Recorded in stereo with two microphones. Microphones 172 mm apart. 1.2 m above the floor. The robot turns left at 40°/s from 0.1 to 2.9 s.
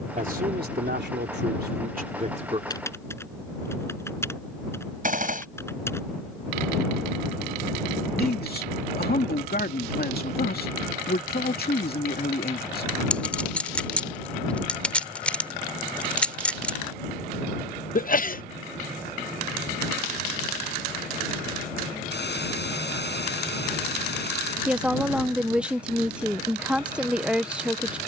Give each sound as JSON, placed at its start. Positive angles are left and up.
{"t": 0.2, "sound": "a man speaking", "azimuth_deg": -50}
{"t": 2.7, "sound": "typing on a keyboard", "side_deg": 20}
{"t": 5.0, "sound": "a gunshot", "side_deg": -55}
{"t": 8.1, "sound": "a man speaking", "side_deg": 65}
{"t": 13.1, "sound": "a clink", "side_deg": 5}
{"t": 17.9, "sound": "a sneeze", "side_deg": 55}
{"t": 22.1, "sound": "a hiss", "side_deg": 80}
{"t": 24.7, "sound": "a woman speaking", "side_deg": -5}